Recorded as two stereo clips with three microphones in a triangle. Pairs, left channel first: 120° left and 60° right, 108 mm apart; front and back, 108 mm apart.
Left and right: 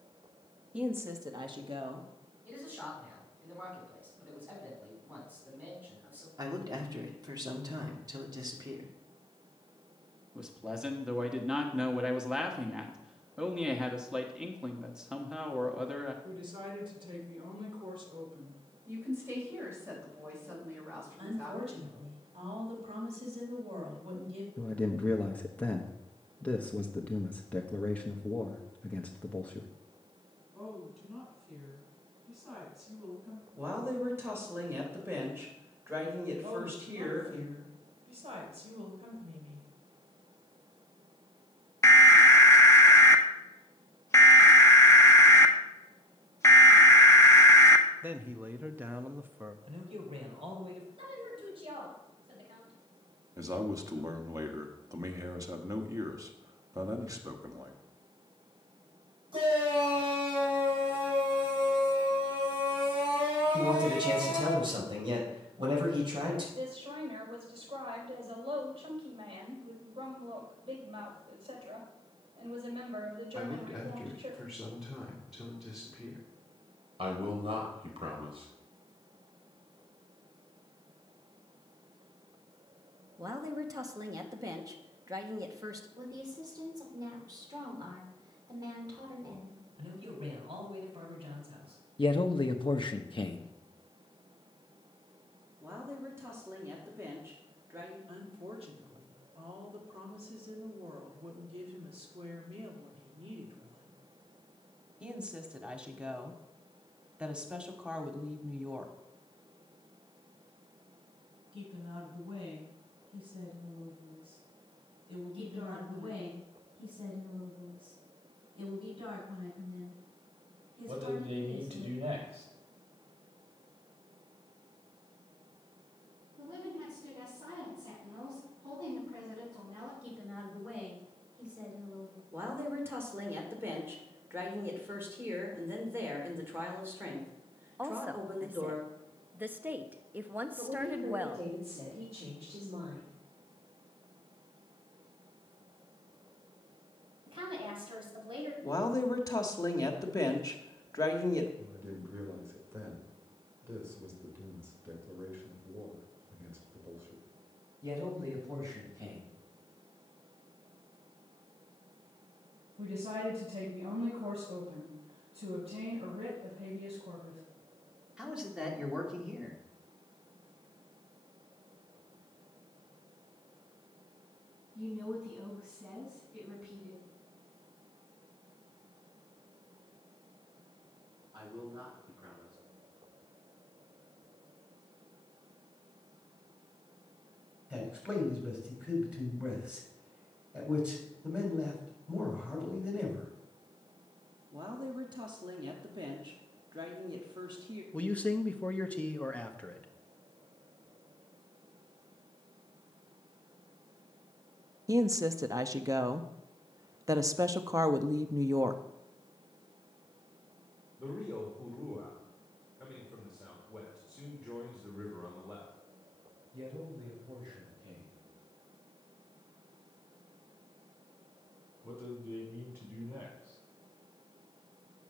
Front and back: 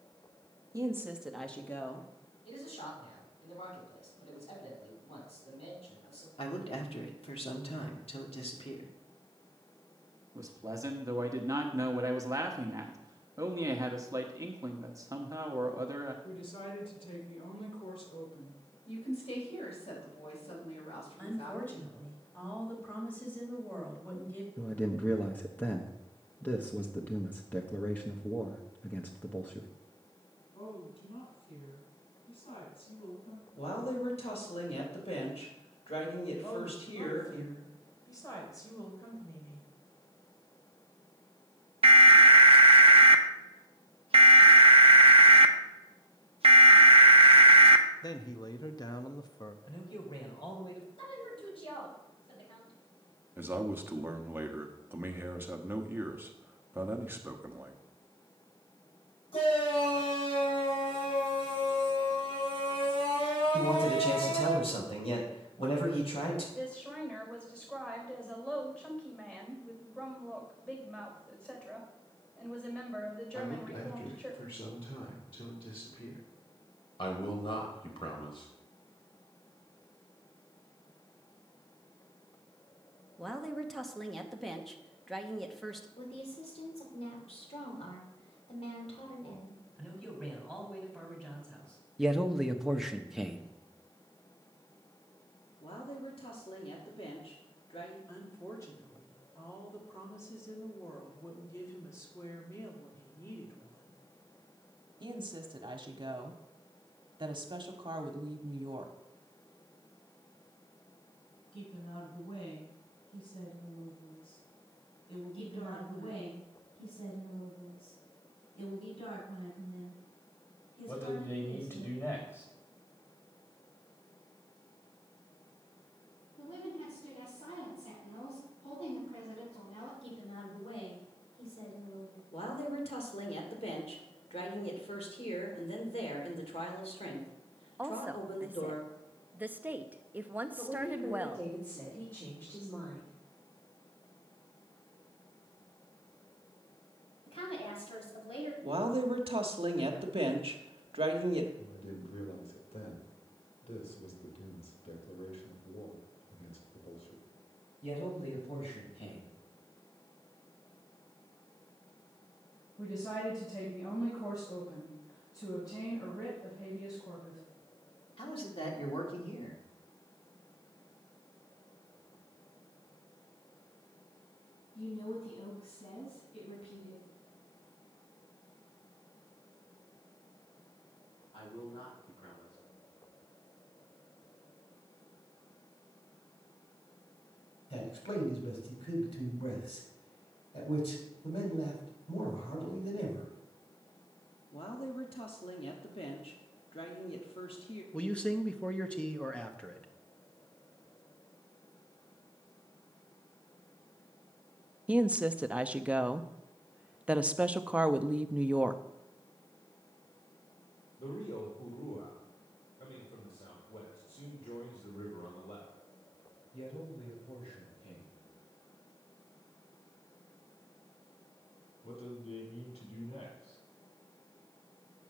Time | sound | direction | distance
0.7 | a woman speaking | 135° right | 1.2 m
2.5 | a man speaking | 15° left | 5.5 m
6.4 | a man speaking | 10° right | 2.0 m
10.3 | a man speaking | 140° right | 1.2 m
16.2 | a woman speaking | 25° right | 2.5 m
18.9 | a woman speaking | 5° left | 4.5 m
21.2 | a woman speaking | 75° right | 3 m
24.6 | a man speaking | 55° left | 0.9 m
30.5 | a woman speaking | 25° left | 6 m
33.5 | a woman speaking | 5° left | 3.5 m
36.4 | a woman speaking | 55° right | 2.5 m
41.8 | an alarm | straight behind | 0.7 m
48.0 | a man speaking | straight ahead | 0.7 m
49.6 | a man speaking | 45° right | 2.5 m
51.0 | a woman speaking | 30° right | 5 m
53.4 | a man speaking | 115° right | 1.2 m
59.3 | a shout | 25° right | 5 m
63.5 | a man speaking | 20° right | 4 m
66.5 | a woman speaking | 80° right | 4 m
73.3 | a man speaking | 25° left | 2.5 m
77.0 | a man speaking | 35° right | 3 m
83.2 | a woman speaking | 90° right | 1.1 m
86.0 | a woman speaking | 10° right | 3 m
89.8 | a man speaking | 80° right | 3.5 m
92.0 | a man speaking | 95° left | 0.7 m
95.6 | a woman speaking | straight ahead | 1.9 m
98.1 | a woman speaking | 60° right | 1.9 m
105.0 | a woman speaking | 140° right | 1.4 m
111.5 | a woman speaking | 30° right | 5 m
115.3 | a woman speaking | 25° right | 5 m
120.9 | a man speaking | 65° right | 4.5 m
126.4 | a woman speaking | 20° right | 6.5 m
130.0 | a woman speaking | 20° left | 4 m
132.3 | a woman speaking | 5° left | 2.5 m
137.8 | a woman speaking | 120° right | 0.7 m
140.6 | a woman speaking | 70° right | 2.5 m
147.3 | a woman speaking | 25° right | 4 m
148.6 | a woman speaking | 170° left | 1.3 m
151.6 | a man speaking | 5° left | 2.5 m
157.8 | a man speaking | 5° right | 4 m
162.8 | a woman speaking | 50° right | 4 m
168.2 | a man speaking | 20° left | 2 m
174.8 | a woman speaking | 20° left | 6.5 m
181.3 | a man speaking | 15° right | 6 m
187.7 | a man speaking | 20° left | 4 m
194.5 | a woman speaking | 20° right | 1.2 m
197.9 | a man speaking | 65° left | 0.8 m
204.9 | a woman speaking | 105° right | 0.6 m
211.0 | a man speaking | 20° left | 2 m
216.5 | a man speaking | 20° right | 3 m
221.8 | a man speaking | 5° left | 6 m